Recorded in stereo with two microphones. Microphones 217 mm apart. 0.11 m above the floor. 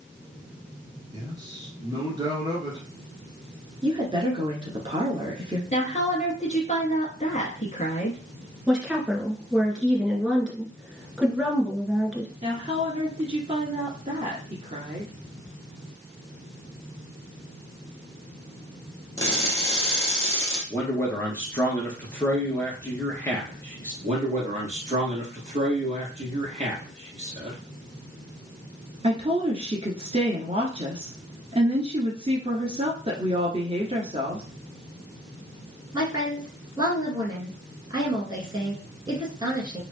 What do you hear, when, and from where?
1.1 s a man speaking: 20° right (ahead or behind), 1.8 m
3.8 s a woman speaking: 20° right (ahead or behind), 1.3 m
5.7 s a woman speaking: 30° left (ahead or behind), 1.3 m
8.7 s a woman speaking: 5° right (ahead or behind), 1.3 m
12.4 s a woman speaking: 25° right (ahead or behind), 1.3 m
19.2 s crushing: 15° left (ahead or behind), 1.6 m
20.7 s a man speaking: 10° left (ahead or behind), 1.5 m
24.0 s a man speaking: 35° right (ahead or behind), 1.6 m
29.0 s a woman speaking: 30° right (ahead or behind), 1.2 m
35.9 s a woman speaking: 20° right (ahead or behind), 1.2 m